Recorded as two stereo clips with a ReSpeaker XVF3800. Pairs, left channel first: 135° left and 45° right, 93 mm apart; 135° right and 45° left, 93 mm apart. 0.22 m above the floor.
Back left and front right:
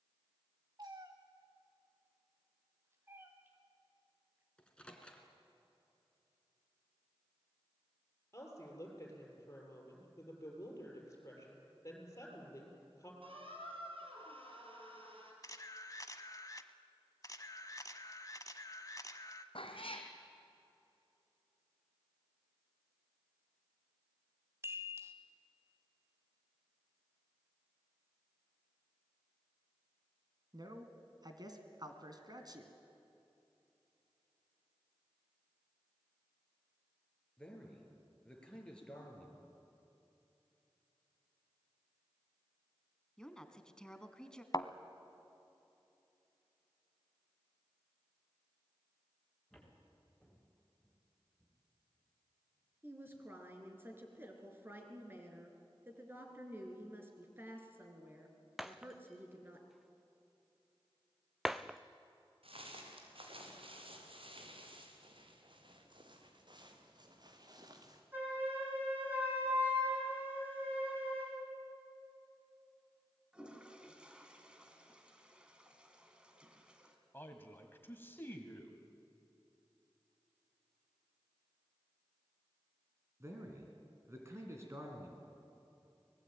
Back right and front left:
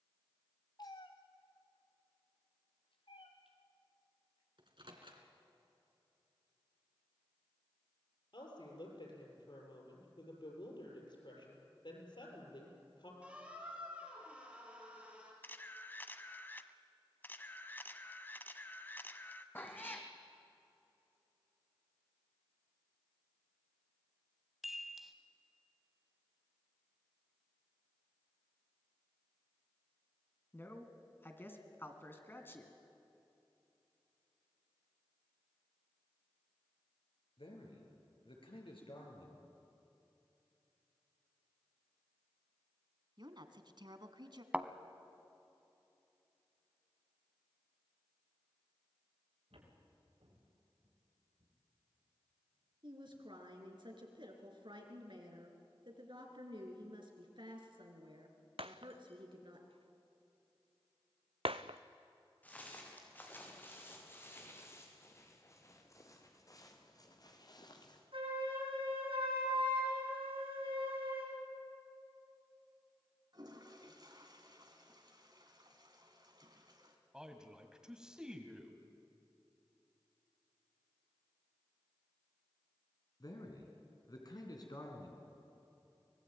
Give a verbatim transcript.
Ozzy looked at him for a moment with a bewildered expression, then suddenly caught. No, I guess I'll first scratch you. You're not such a terrible creature. He was crying in such a pitiful, frightened manner that the doctor knew he must be fast somewhere and hurt so he could not. I'd like to see him. Very. The kindest darling.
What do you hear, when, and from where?
0.8 s a cat meowing: 90° right, 1.9 m; by 4.5 s 115° right, 4 m
4.6 s a microwave: 60° left, 2.5 m
8.3 s a woman speaking: 165° right, 6.5 m
13.2 s a squeak: 30° right, 3.5 m
15.4 s a camera shutter: 165° left, 0.9 m
19.6 s a cat meowing: 160° left, 2 m
24.6 s a chime: 40° right, 1.4 m
30.5 s a man speaking: 75° right, 2 m
37.4 s a man speaking: 145° right, 5 m
43.2 s a woman speaking: 55° left, 1.6 m
44.5 s a thud: 115° left, 0.9 m
49.5 s footsteps: 50° left, 7 m; by 53.2 s 5° left, 5.5 m
52.8 s a woman speaking: 20° left, 3.5 m
58.6 s breaking glass: 40° left, 0.8 m
62.4 s footsteps: 60° right, 5 m; by 68.0 s 95° right, 3.5 m
68.1 s a flute: 25° left, 6 m
73.3 s a toilet flushing: 30° left, 2.5 m
77.1 s a man speaking: 115° left, 1.7 m
83.2 s a man speaking: 100° right, 2.5 m